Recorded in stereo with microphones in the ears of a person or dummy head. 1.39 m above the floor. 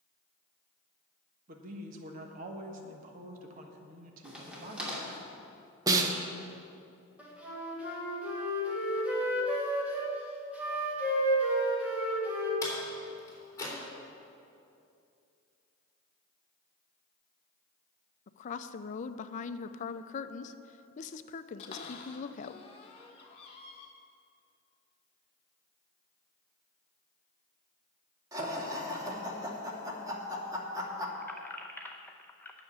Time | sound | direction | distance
1.5 | a woman speaking | 50° right (ahead or behind) | 1.2 m
4.2 | a crack | 5° right (ahead or behind) | 2.5 m
5.9 | a snare drum | 20° right (ahead or behind) | 1.1 m
7.2 | a flute | 10° right (ahead or behind) | 2.5 m
12.6 | a door slam | 20° left (ahead or behind) | 3 m
18.3 | a woman speaking | 45° left (ahead or behind) | 0.6 m
21.6 | a cupboard door | 35° left (ahead or behind) | 1.4 m
28.3 | laughter | 20° right (ahead or behind) | 2.5 m
31.2 | keys jangling | 10° left (ahead or behind) | 0.7 m